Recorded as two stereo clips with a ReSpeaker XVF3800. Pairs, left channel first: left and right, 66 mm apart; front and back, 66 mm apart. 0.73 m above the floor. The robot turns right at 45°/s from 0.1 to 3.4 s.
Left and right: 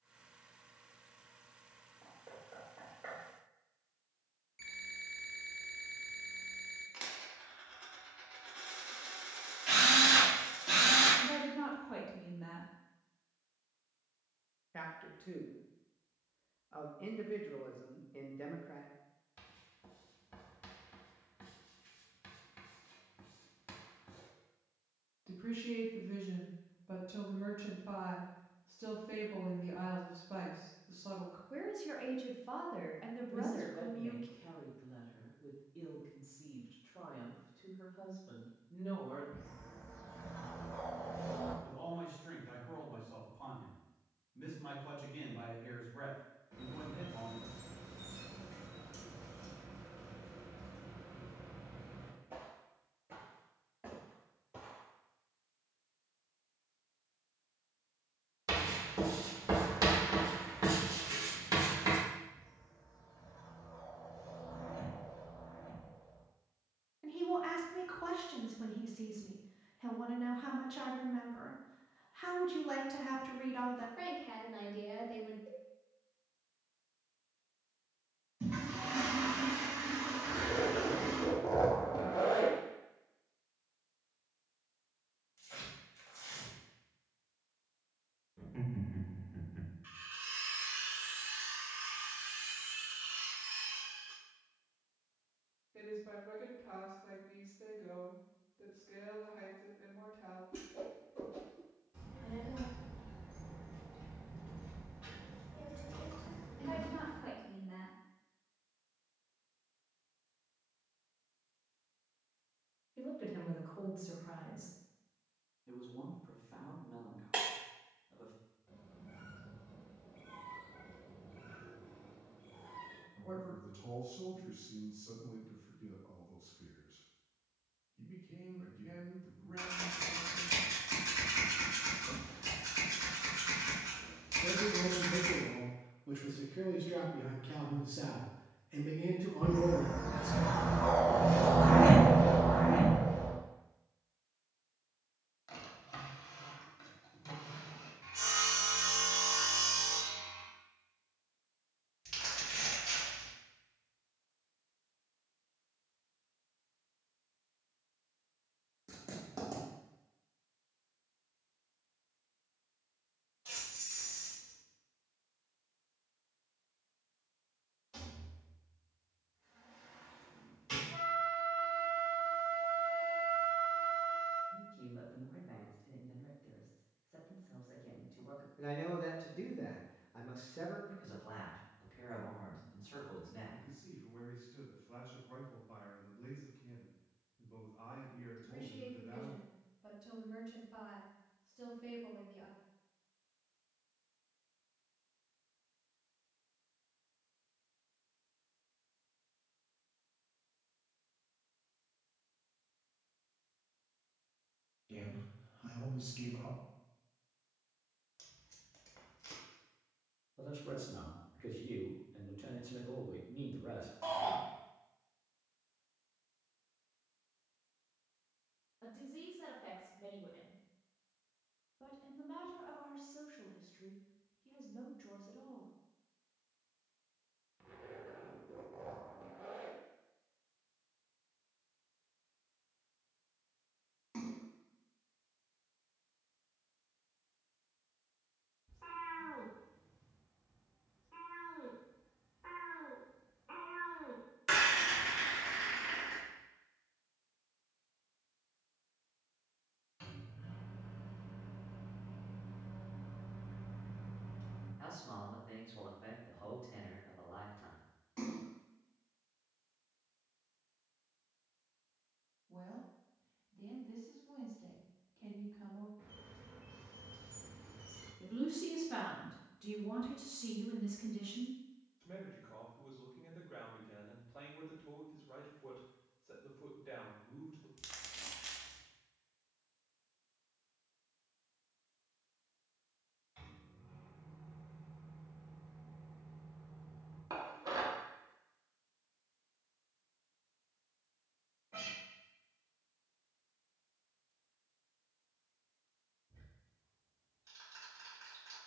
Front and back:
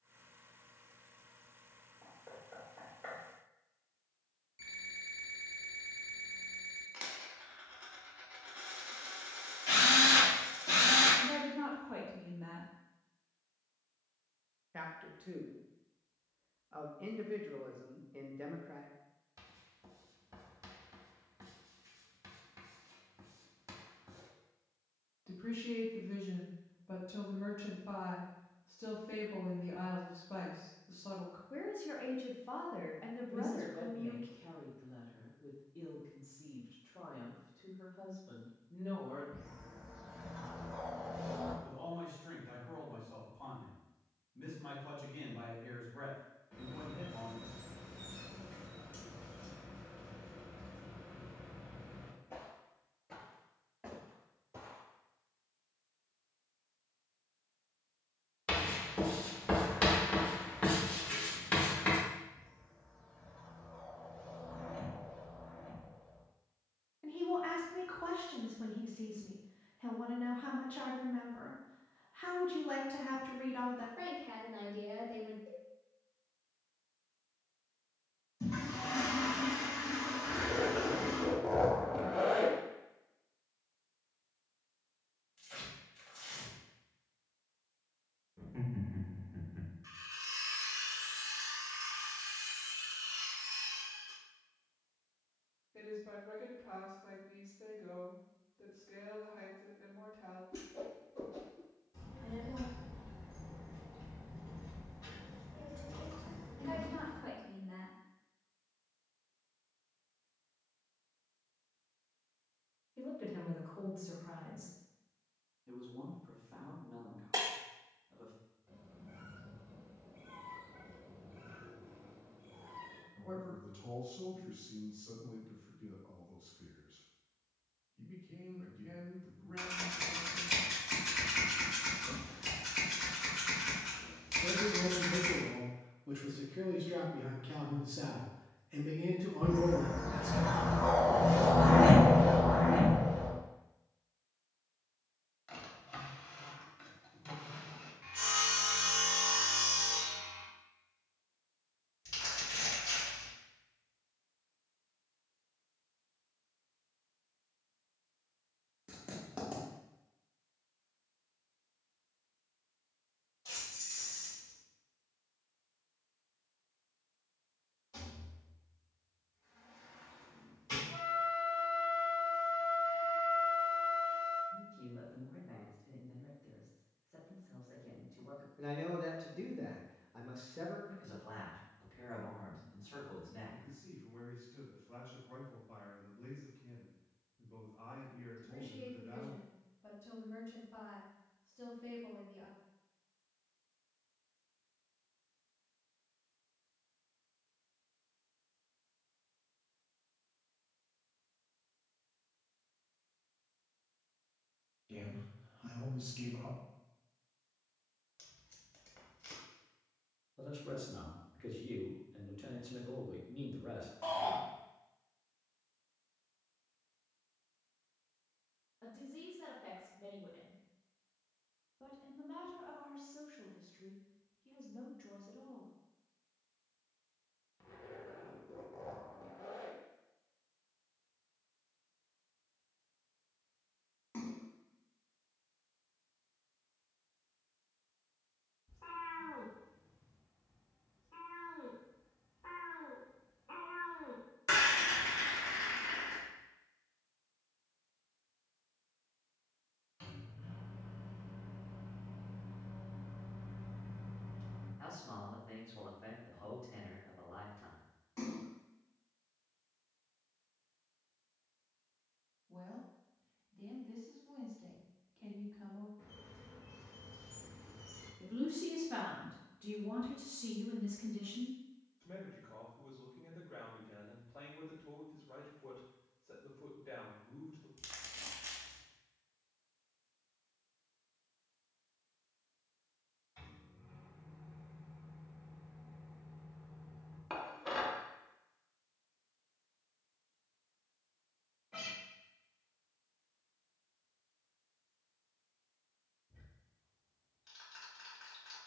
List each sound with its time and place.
2.0 s knocking: 100° right, 1.4 m; by 3.2 s 50° right, 1.4 m
4.6 s an alarm clock: 170° left, 0.7 m
6.9 s a dropped coin: 145° right, 0.6 m
9.7 s a drill: 10° right, 1.4 m
11.2 s a woman speaking: 170° left, 0.7 m
14.7 s a man speaking: 135° left, 0.5 m
19.4 s writing: 150° left, 0.6 m
25.3 s a woman speaking: 45° right, 0.9 m
31.5 s a woman speaking: 15° right, 0.6 m
33.3 s a woman speaking: straight ahead, 1.3 m
39.3 s a whoosh: 105° left, 0.7 m
41.6 s a man speaking: 40° left, 1.5 m
46.5 s a squeak: 60° right, 1.2 m
52.3 s footsteps: 40° right, 1.0 m; by 54.9 s 165° right, 1.1 m
58.5 s writing: 70° right, 0.8 m
62.3 s a whoosh: 75° left, 0.5 m
67.0 s a woman speaking: 15° right, 0.7 m
74.0 s a woman speaking: straight behind, 0.9 m
75.5 s a cowbell: 10° right, 0.9 m
78.4 s a toilet flushing: 20° right, 1.2 m
80.2 s a zipper: 80° left, 0.6 m
85.4 s tearing paper: 75° left, 0.8 m
88.4 s laughter: 165° right, 0.6 m
89.8 s cutlery clinking: 145° right, 0.5 m
95.7 s a woman speaking: 30° right, 1.6 m
100.5 s a whoosh: 30° left, 1.7 m
101.9 s a child speaking: 20° right, 1.6 m
106.6 s a woman speaking: 25° right, 1.6 m
113.0 s a woman speaking: 25° left, 1.2 m
115.7 s a man speaking: 130° left, 1.0 m
117.3 s breaking glass: 160° right, 0.7 m
118.7 s a squeak: 140° left, 0.6 m
123.2 s a man speaking: 60° right, 1.8 m
129.6 s scissors: 95° right, 0.7 m
134.4 s a man speaking: 120° right, 0.6 m
139.4 s a whoosh: 45° left, 0.8 m
145.5 s a drawer: 70° left, 0.7 m
148.0 s sawing: 110° right, 0.8 m
152.1 s crumpling: 5° left, 2.0 m
158.9 s writing: 105° right, 0.7 m
163.4 s keys jangling: 30° right, 1.6 m
167.9 s a rattle: 5° left, 1.7 m
170.9 s a flute: 90° right, 1.4 m
174.5 s a man speaking: 20° left, 1.5 m
178.6 s a man speaking: 100° left, 0.6 m
180.9 s a man speaking: 25° left, 1.7 m
183.5 s a man speaking: 45° left, 2.0 m
188.4 s a woman speaking: 20° right, 1.3 m
204.9 s a man speaking: 125° right, 0.8 m
208.2 s tape being pulled: 60° left, 0.8 m
210.4 s a man speaking: 75° right, 1.0 m
214.0 s a shout: 50° right, 1.3 m
218.8 s a woman speaking: 45° left, 0.7 m
221.8 s a woman speaking: 35° left, 0.7 m
227.6 s a zipper: 25° right, 0.5 m
234.1 s a splash: 30° left, 0.5 m
238.7 s a cat meowing: 5° left, 1.7 m
244.5 s a rattle: 5° right, 1.1 m
250.0 s a microwave: 40° left, 1.2 m
254.8 s a man speaking: 35° left, 1.8 m
258.2 s a splash: 25° left, 1.9 m
262.5 s a woman speaking: 100° right, 1.2 m
266.0 s a squeak: 25° right, 1.1 m
268.2 s a woman speaking: 155° right, 0.8 m
272.0 s a man speaking: 5° right, 1.9 m
277.8 s crumpling: 170° right, 0.6 m
283.4 s a microwave: 25° right, 1.8 m
287.3 s dishes clattering: 90° right, 0.6 m
291.7 s a guitar: 100° right, 0.8 m
296.3 s ticking: 95° right, 1.4 m